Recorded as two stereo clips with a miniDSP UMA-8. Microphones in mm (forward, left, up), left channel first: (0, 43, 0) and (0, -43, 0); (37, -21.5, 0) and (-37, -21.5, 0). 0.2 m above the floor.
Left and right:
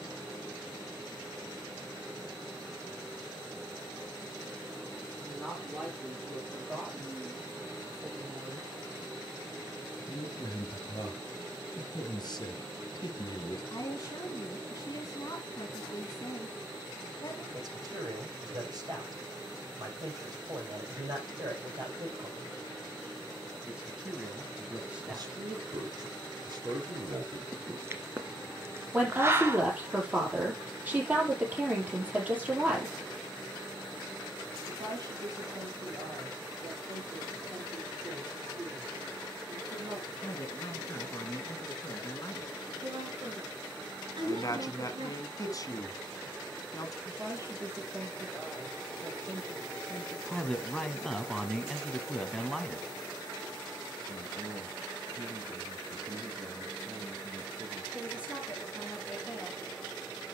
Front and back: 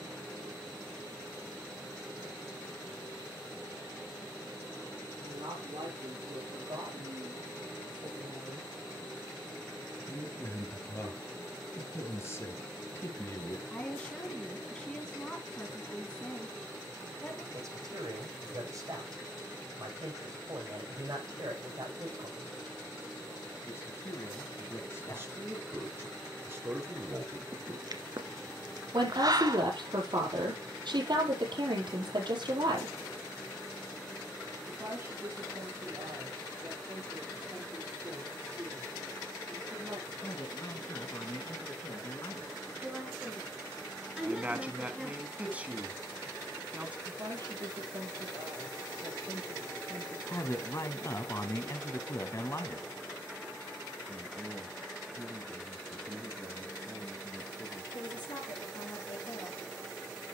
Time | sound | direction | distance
5.2 | a woman speaking | 165° right | 6.5 m
10.1 | a man speaking | 50° left | 3 m
13.7 | a woman speaking | 70° left | 1.5 m
17.5 | a man speaking | 135° right | 7 m
23.7 | a man speaking | 20° right | 1.5 m
25.1 | a man speaking | 120° right | 3.5 m
27.5 | a pop | 150° right | 1.3 m
28.9 | a woman speaking | 160° right | 5 m
34.7 | a woman speaking | 120° right | 5 m
40.2 | a man speaking | 40° left | 2 m
42.8 | a woman speaking | 95° right | 3 m
44.2 | a man speaking | 115° left | 1.5 m
47.0 | a woman speaking | 150° right | 5 m
50.3 | a man speaking | 5° left | 1.3 m
54.1 | a man speaking | 115° right | 4 m
57.9 | a woman speaking | 15° right | 3.5 m